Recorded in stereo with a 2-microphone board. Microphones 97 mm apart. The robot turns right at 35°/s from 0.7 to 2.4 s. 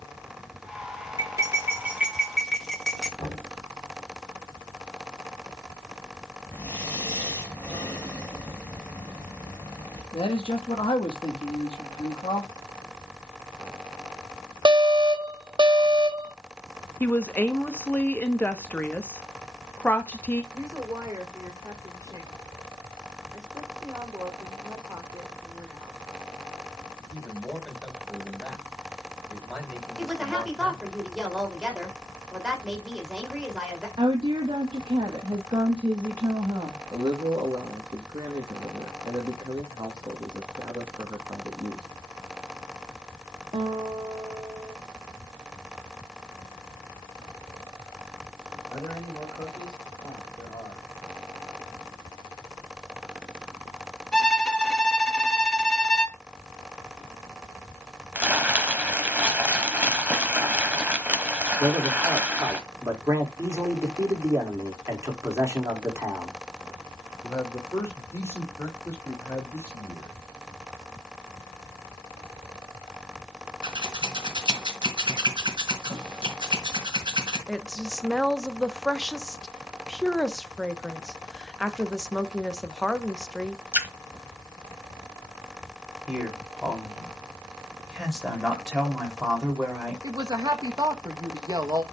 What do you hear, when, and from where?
1.2 s cutlery clinking: 40° right, 1.7 m; by 3.1 s straight ahead, 1.7 m
3.2 s knocking: 55° left (ahead or behind), 3 m
6.5 s breathing: 20° left (ahead or behind), 5 m
10.1 s a man speaking: 65° left (ahead or behind), 1.5 m
14.7 s an alarm: 50° right (ahead or behind), 0.7 m
17.0 s a woman speaking: 20° left (ahead or behind), 1.0 m
20.5 s a woman speaking: 30° right (ahead or behind), 3 m
27.0 s a man speaking: 5° right (ahead or behind), 4.5 m
30.0 s a woman speaking: 10° right (ahead or behind), 3 m
34.0 s a woman speaking: 45° right (ahead or behind), 1.4 m
36.9 s a man speaking: 45° right (ahead or behind), 1.2 m
43.5 s a guitar: 60° right (ahead or behind), 0.9 m
48.7 s a man speaking: 40° left (ahead or behind), 4.5 m
54.1 s a violin: 5° left (ahead or behind), 0.9 m
58.1 s crumpling: 15° right (ahead or behind), 1.3 m
61.6 s a man speaking: 30° right (ahead or behind), 2.5 m
67.2 s a man speaking: 30° left (ahead or behind), 2.5 m
73.6 s scissors: 55° right (ahead or behind), 2.0 m
77.5 s a woman speaking: centre (ahead or behind), 0.8 m
83.7 s a splash: 20° right (ahead or behind), 1.3 m
86.1 s a man speaking: 5° right (ahead or behind), 3 m
90.0 s a woman speaking: 40° right (ahead or behind), 1.0 m